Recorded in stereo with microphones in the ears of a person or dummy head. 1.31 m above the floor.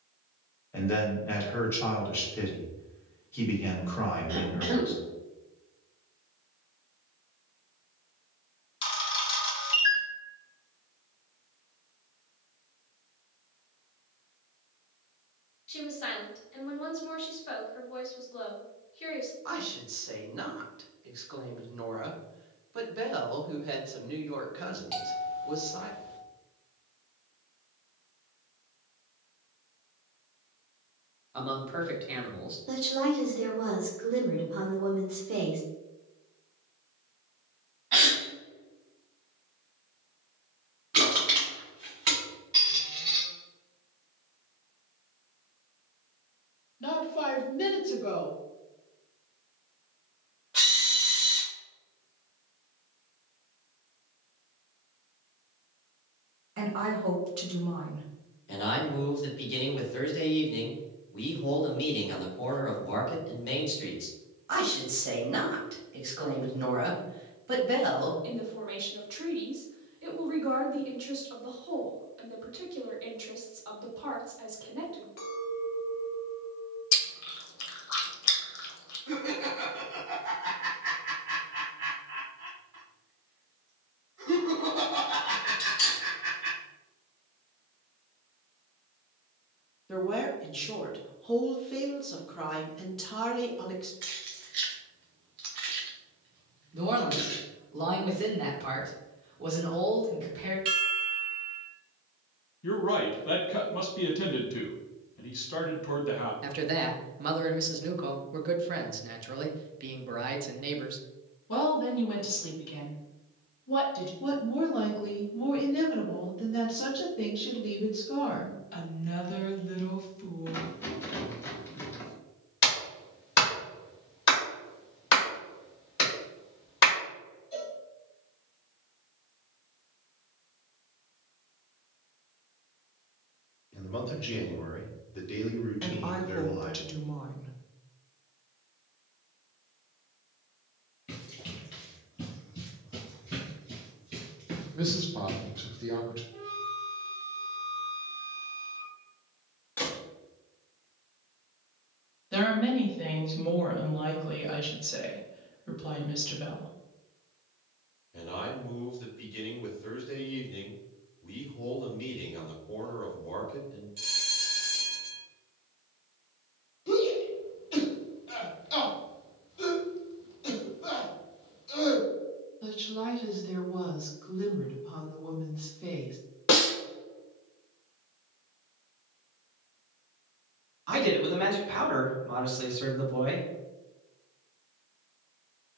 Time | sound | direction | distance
0.7 | a man speaking | 15° left (ahead or behind) | 1.1 m
4.3 | a cough | 80° right | 1.5 m
8.8 | a camera shutter | 30° left (ahead or behind) | 1.1 m
15.7 | a woman speaking | 40° left (ahead or behind) | 1.7 m
19.4 | a woman speaking | 75° right (ahead or behind) | 0.9 m
24.9 | a bell | 5° left (ahead or behind) | 1.2 m
31.3 | a man speaking | 10° right (ahead or behind) | 0.9 m
32.7 | a woman speaking | 50° right (ahead or behind) | 0.7 m
37.9 | a gasp | 40° right (ahead or behind) | 1.5 m
40.9 | crushing | 45° right (ahead or behind) | 1.9 m
42.5 | a squeak | 20° right (ahead or behind) | 0.6 m
46.8 | a woman speaking | 45° left (ahead or behind) | 0.9 m
50.5 | a drill | centre (ahead or behind) | 0.7 m
56.6 | a woman speaking | 50° right (ahead or behind) | 1.7 m
58.5 | a man speaking | 65° left (ahead or behind) | 1.2 m
64.5 | a woman speaking | 50° right (ahead or behind) | 1.2 m
68.2 | a woman speaking | 85° right | 1.8 m
75.2 | a clink | 50° left (ahead or behind) | 0.9 m
76.9 | chewing | 80° left | 0.7 m
79.1 | laughter | 70° right (ahead or behind) | 1.4 m
85.6 | cutlery clinking | 50° left (ahead or behind) | 1.4 m
89.9 | a woman speaking | centre (ahead or behind) | 0.7 m
94.0 | keys jangling | 50° right (ahead or behind) | 0.6 m
96.7 | a man speaking | 45° right (ahead or behind) | 1.0 m
100.7 | a chime | 40° right (ahead or behind) | 0.7 m
102.6 | a man speaking | 80° left | 0.9 m
106.4 | a man speaking | 45° right (ahead or behind) | 0.6 m
111.5 | a woman speaking | 85° left | 1.5 m
114.2 | a woman speaking | 15° left (ahead or behind) | 1.1 m
118.7 | a woman speaking | 45° left (ahead or behind) | 1.0 m
120.5 | a rattle | 15° left (ahead or behind) | 0.5 m
122.6 | a clap | 60° left (ahead or behind) | 1.4 m
127.5 | a cowbell | 25° left (ahead or behind) | 1.3 m
133.7 | a man speaking | 30° left (ahead or behind) | 1.5 m
135.8 | a woman speaking | centre (ahead or behind) | 0.5 m
141.1 | running footsteps | 35° left (ahead or behind) | 1.5 m
144.7 | a man speaking | 20° right (ahead or behind) | 0.7 m
146.3 | a flute | 70° right (ahead or behind) | 1.9 m
149.8 | a gunshot | 10° left (ahead or behind) | 1.0 m
152.3 | a woman speaking | 5° left (ahead or behind) | 1.2 m
158.1 | a man speaking | 45° left (ahead or behind) | 1.7 m
164.0 | a bell | 25° right (ahead or behind) | 0.6 m
166.9 | a shout | 30° left (ahead or behind) | 1.7 m
172.6 | a woman speaking | 10° left (ahead or behind) | 1.3 m
176.5 | a snare drum | 65° left (ahead or behind) | 1.3 m
180.9 | a man speaking | 50° right (ahead or behind) | 1.6 m